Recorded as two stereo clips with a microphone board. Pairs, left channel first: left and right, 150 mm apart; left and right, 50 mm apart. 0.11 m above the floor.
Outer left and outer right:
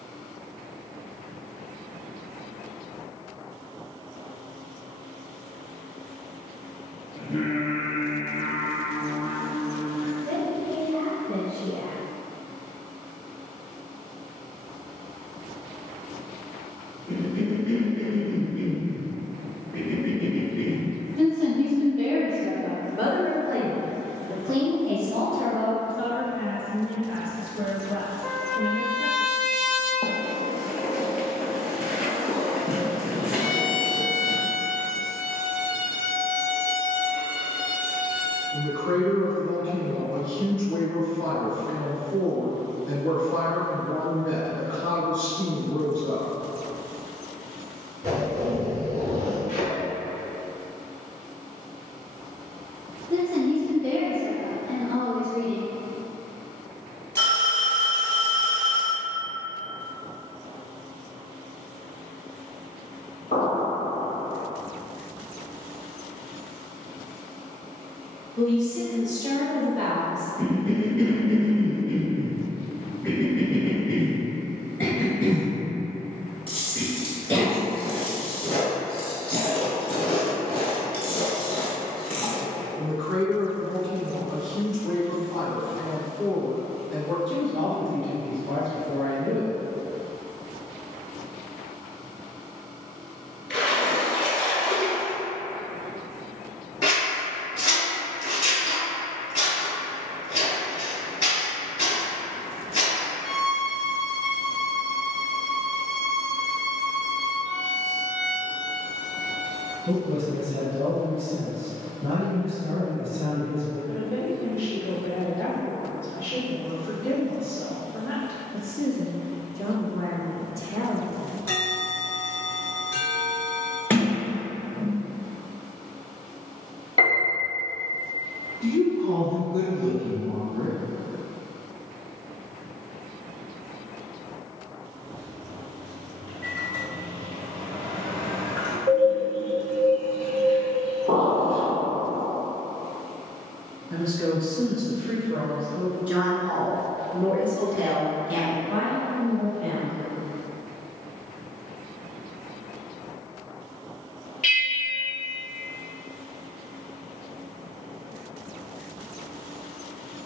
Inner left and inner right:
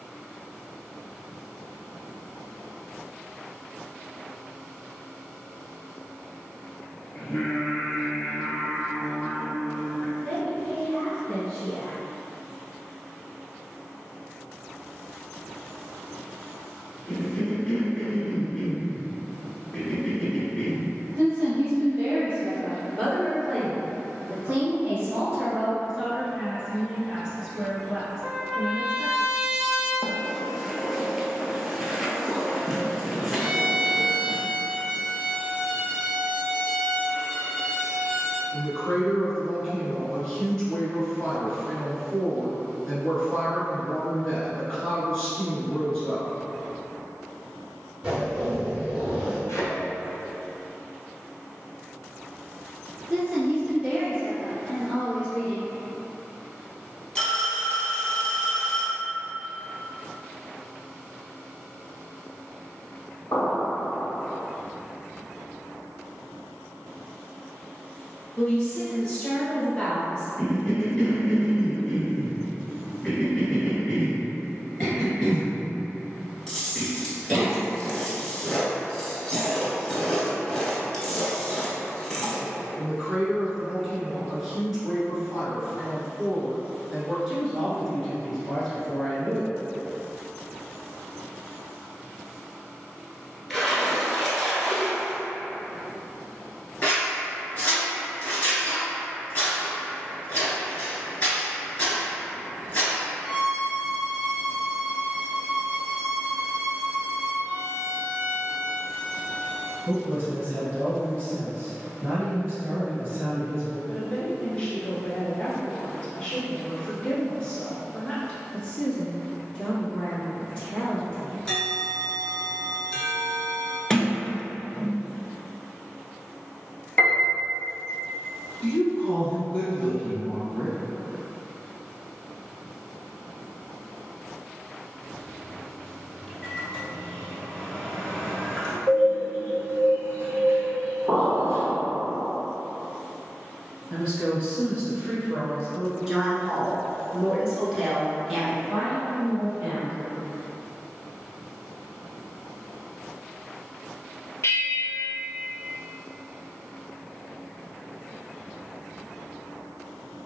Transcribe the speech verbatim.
She added. Vincent, he's been very stubborn. Motor room clean. With clean, a small turbo. Motor has medium fastest squares left. In the crater of the volcano, a huge wave of fire fan forward, and where fire and water met, a cloud of steam rose up. Vincent, he's been very stubborn and always reading. Will you sit in the stern or the bows? In the crater of the volcano, a huge wave of fire fan forward, and where... She was awful teaching these parts before I knew it. Hopelessness had dulled Luke's sense. Not even discarding the sound of his voice. But if anything should go bad afterwards, I should never forgive myself for not. But Susan, John McGuire might be talented. Do you call him good-looking, Margaret? I must go as soon as the free-for-all is over. John Hall, Morton's Hotel, Hampton. Why in Northampton?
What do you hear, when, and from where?
7.2 s singing: 35° left (ahead or behind), 1.6 m
10.2 s a woman speaking: 15° left (ahead or behind), 1.9 m
17.1 s a cough: 15° left (ahead or behind), 1.2 m
21.2 s a woman speaking: 30° right (ahead or behind), 1.5 m
22.9 s a woman speaking: 10° left (ahead or behind), 1.1 m
24.4 s a woman speaking: 25° right (ahead or behind), 1.3 m
25.8 s a woman speaking: 10° right (ahead or behind), 1.2 m
28.2 s a trumpet: 10° right (ahead or behind), 0.6 m
30.0 s a bird: 5° right (ahead or behind), 0.7 m
33.4 s a violin: 5° right (ahead or behind), 0.9 m
38.5 s a woman speaking: 10° left (ahead or behind), 1.2 m
48.0 s a zipper: 20° right (ahead or behind), 1.1 m
49.5 s a thud: 65° left (ahead or behind), 1.0 m
53.1 s a woman speaking: 15° right (ahead or behind), 1.6 m
57.1 s a phone ringing: 15° left (ahead or behind), 1.2 m
63.3 s an explosion: 75° left (ahead or behind), 1.1 m
68.4 s a woman speaking: 25° left (ahead or behind), 1.5 m
70.4 s a cough: 10° left (ahead or behind), 1.5 m
76.5 s chewing: 10° left (ahead or behind), 1.1 m
82.8 s a woman speaking: centre (ahead or behind), 1.2 m
87.3 s a man speaking: centre (ahead or behind), 1.5 m
93.5 s a splash: 5° left (ahead or behind), 1.0 m
96.8 s scissors: 30° left (ahead or behind), 1.9 m
103.2 s a violin: centre (ahead or behind), 0.5 m
107.5 s a violin: 50° right (ahead or behind), 0.8 m
109.9 s a man speaking: 45° right (ahead or behind), 1.9 m
113.9 s a woman speaking: 15° left (ahead or behind), 1.2 m
118.5 s a woman speaking: 20° left (ahead or behind), 1.1 m
121.5 s a bell: 15° left (ahead or behind), 1.0 m
123.9 s a sliding door: 15° left (ahead or behind), 0.5 m
127.0 s a piano: 35° left (ahead or behind), 0.9 m
128.6 s a woman speaking: 25° left (ahead or behind), 1.6 m
135.0 s a microwave: 10° left (ahead or behind), 1.0 m
138.9 s a bird: 55° right (ahead or behind), 0.8 m
141.1 s an explosion: 55° right (ahead or behind), 0.8 m
143.9 s a woman speaking: 20° right (ahead or behind), 1.1 m
146.1 s a woman speaking: 10° right (ahead or behind), 1.1 m
148.7 s a woman speaking: 45° right (ahead or behind), 1.6 m
154.4 s a bell: 65° left (ahead or behind), 0.7 m